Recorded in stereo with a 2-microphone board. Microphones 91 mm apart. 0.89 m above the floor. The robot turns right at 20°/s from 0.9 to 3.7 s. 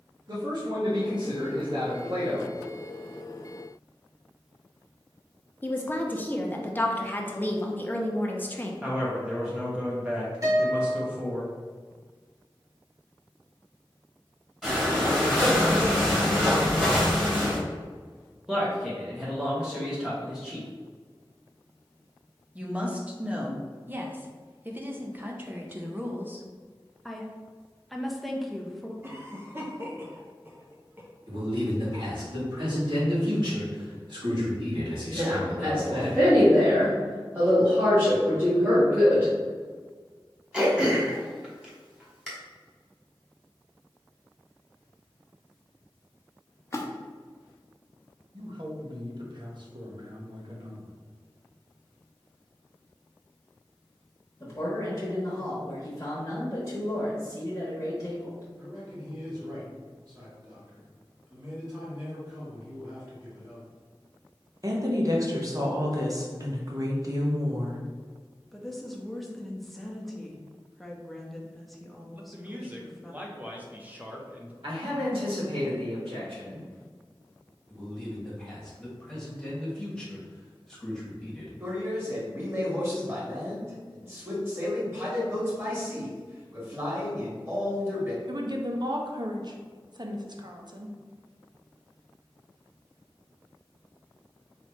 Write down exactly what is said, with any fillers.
The first one to be considered is that of Plato. He was glad to hear that the doctor had to leave on the early morning's train. However, there was no going back. They must go forward. Clark came in and had a long, serious talk with his chief. You must know. Yes, if it isn't contrary to the rules. I... I must thank you for... We'll live in the past, the present, and the future. Scrooge repeated as he scrambled. As for Fanny there, a little hardship would do her good. You know how old we need to pass for a man like that? The porter entered in the hall, where he found none but two lords seated at a great table. I reckon he is right, sighed the doctor. But may the time never come when he will have to give it up. Anthony Dexter saw all this and a great deal more. But this is worse than insanity, cried Brandon as he almost... Let the music likewise be sharp and... I have anticipated the objection. We'll live in the past, the present, and the future, Scrooge repeated. Couriers and relay horses by land, and swift sailing pilot boats by sea, were flying in all directions. It would give them all courage, said Missus Carlton.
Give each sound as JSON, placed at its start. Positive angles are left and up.
{"t": 0.3, "sound": "a man speaking", "azimuth_deg": -125, "distance_m": 0.9}
{"t": 5.6, "sound": "a woman speaking", "side_deg": 20, "distance_m": 0.6}
{"t": 8.8, "sound": "a man speaking", "side_deg": -10, "distance_m": 0.9}
{"t": 10.4, "sound": "a guitar", "side_deg": -40, "distance_m": 1.9}
{"t": 14.6, "sound": "breathing", "side_deg": -10, "distance_m": 1.8}
{"t": 18.5, "sound": "a man speaking", "side_deg": -5, "distance_m": 0.8}
{"t": 22.6, "sound": "a woman speaking", "side_deg": -15, "distance_m": 0.7}
{"t": 23.9, "sound": "a woman speaking", "side_deg": -20, "distance_m": 0.5}
{"t": 27.1, "sound": "a woman speaking", "side_deg": 0, "distance_m": 0.5}
{"t": 29.0, "sound": "a cough", "side_deg": -25, "distance_m": 0.5}
{"t": 31.3, "sound": "a man speaking", "side_deg": -60, "distance_m": 1.9}
{"t": 35.1, "sound": "a woman speaking", "side_deg": -20, "distance_m": 1.5}
{"t": 40.5, "sound": "throat clearing", "side_deg": -10, "distance_m": 1.1}
{"t": 46.7, "sound": "a splash", "side_deg": 30, "distance_m": 0.5}
{"t": 48.3, "sound": "a man speaking", "side_deg": -60, "distance_m": 0.9}
{"t": 54.4, "sound": "a man speaking", "side_deg": 35, "distance_m": 1.2}
{"t": 58.6, "sound": "a man speaking", "side_deg": -40, "distance_m": 1.8}
{"t": 64.6, "sound": "a woman speaking", "side_deg": -40, "distance_m": 0.8}
{"t": 68.5, "sound": "a woman speaking", "side_deg": 0, "distance_m": 0.7}
{"t": 72.1, "sound": "a man speaking", "side_deg": -20, "distance_m": 0.6}
{"t": 74.6, "sound": "a man speaking", "side_deg": -70, "distance_m": 1.8}
{"t": 77.7, "sound": "a man speaking", "side_deg": 5, "distance_m": 1.4}
{"t": 81.6, "sound": "a man speaking", "side_deg": -25, "distance_m": 1.8}
{"t": 88.3, "sound": "a woman speaking", "side_deg": -50, "distance_m": 0.5}